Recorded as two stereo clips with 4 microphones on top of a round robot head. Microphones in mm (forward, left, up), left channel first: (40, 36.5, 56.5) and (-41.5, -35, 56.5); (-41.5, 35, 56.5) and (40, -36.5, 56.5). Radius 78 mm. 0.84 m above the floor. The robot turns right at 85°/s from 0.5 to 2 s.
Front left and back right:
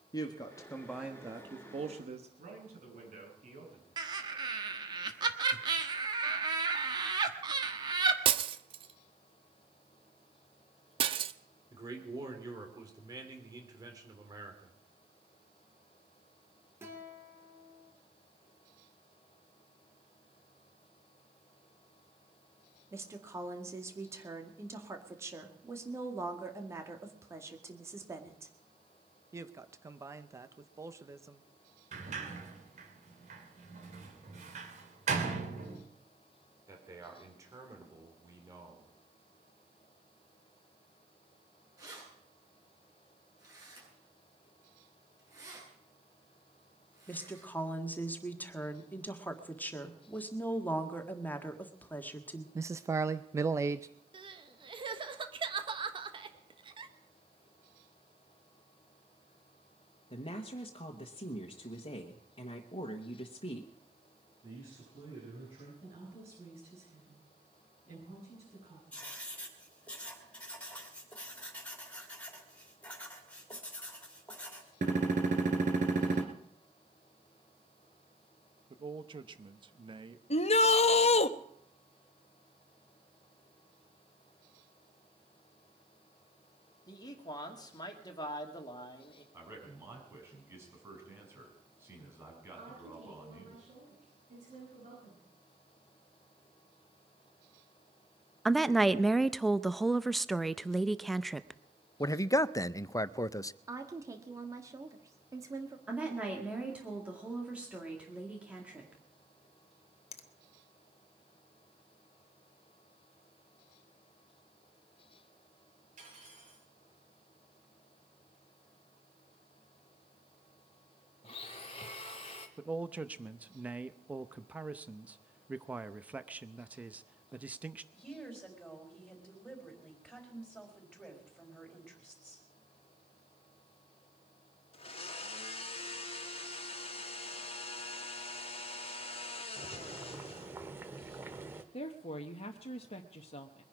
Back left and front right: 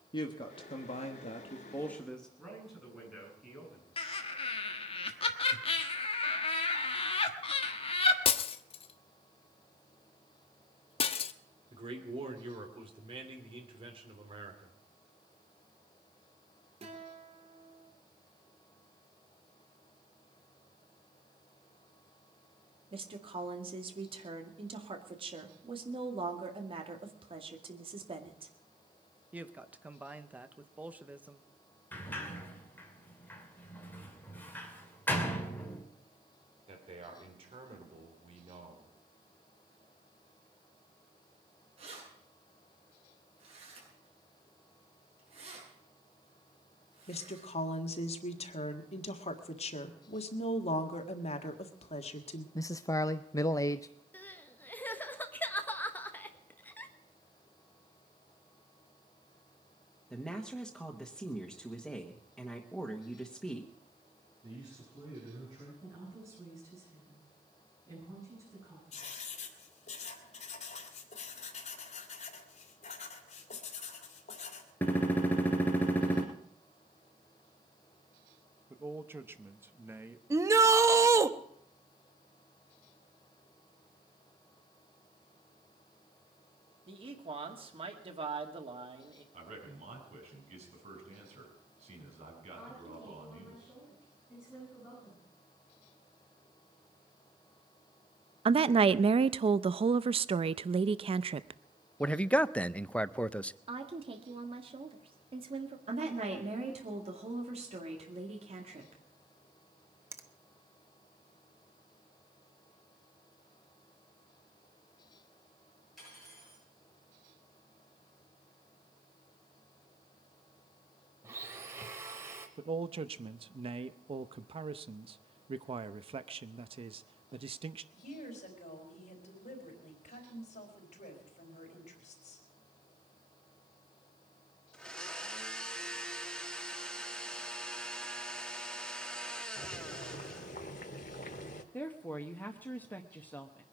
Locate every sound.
0.1 s a woman speaking: 95° left, 1.3 m; by 2.3 s 140° right, 1.3 m
2.4 s a man speaking: 130° right, 8.5 m
4.0 s laughter: 170° left, 1.4 m
8.2 s breaking glass: straight behind, 0.6 m
11.7 s a man speaking: 80° right, 3.5 m
16.8 s a guitar: 70° right, 3 m
22.9 s a woman speaking: 75° right, 2 m
29.3 s a woman speaking: 105° right, 1.1 m
31.9 s a sliding door: 145° right, 2.5 m
36.7 s a man speaking: 75° right, 3.5 m
41.8 s keys jangling: 80° right, 7.5 m
47.1 s a woman speaking: 115° left, 1.6 m
52.5 s a man speaking: 175° left, 0.6 m
54.1 s crying: 150° right, 1.4 m
60.1 s a woman speaking: 55° left, 1.4 m
64.4 s a man speaking: 95° right, 8.5 m
65.8 s a woman speaking: 105° right, 10 m
68.9 s writing: 120° left, 2.5 m
74.8 s a gunshot: 145° right, 2 m
78.7 s a man speaking: 110° right, 1.0 m
80.3 s a shout: 20° left, 0.9 m
86.9 s a man speaking: 10° right, 2.5 m
89.3 s a man speaking: 70° right, 6 m
92.6 s a woman speaking: 125° right, 10 m
98.5 s a woman speaking: 45° right, 0.5 m
102.0 s a man speaking: 70° left, 0.6 m
103.7 s a woman speaking: 75° right, 1.5 m
105.9 s a woman speaking: 60° right, 2 m
110.1 s a finger snap: 25° left, 1.0 m
116.0 s cutlery clinking: 135° right, 9.5 m
121.2 s a blender: 20° left, 0.7 m
122.6 s a man speaking: 65° right, 0.7 m
127.9 s a woman speaking: 130° left, 4 m
134.7 s a blender: 55° left, 1.6 m
139.6 s boiling: 150° left, 0.8 m
141.7 s a woman speaking: 65° left, 0.9 m